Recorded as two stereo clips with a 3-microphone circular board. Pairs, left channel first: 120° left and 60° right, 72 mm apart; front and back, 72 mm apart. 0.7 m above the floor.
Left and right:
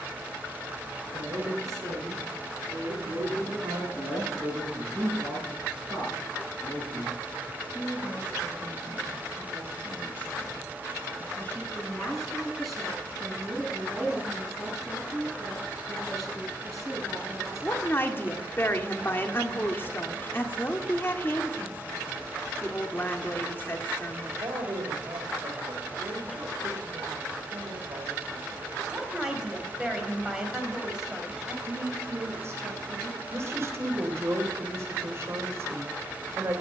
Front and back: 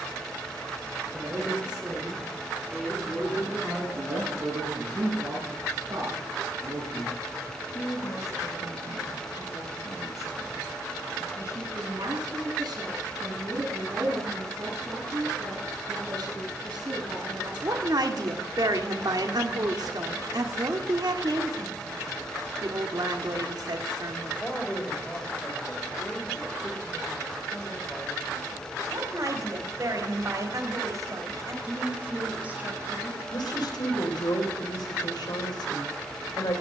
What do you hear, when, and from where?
1.1 s a woman speaking: 110° right, 7 m; by 3.8 s 85° right, 5 m
3.9 s a man speaking: 140° right, 8.5 m
7.7 s a woman speaking: 50° left, 8 m
11.8 s a woman speaking: 150° right, 8.5 m
17.6 s a woman speaking: 175° left, 2.0 m
24.4 s a man speaking: 80° right, 3.5 m
28.9 s a woman speaking: 140° right, 3.5 m
31.6 s a woman speaking: 110° right, 5 m
33.3 s a woman speaking: 10° right, 3.5 m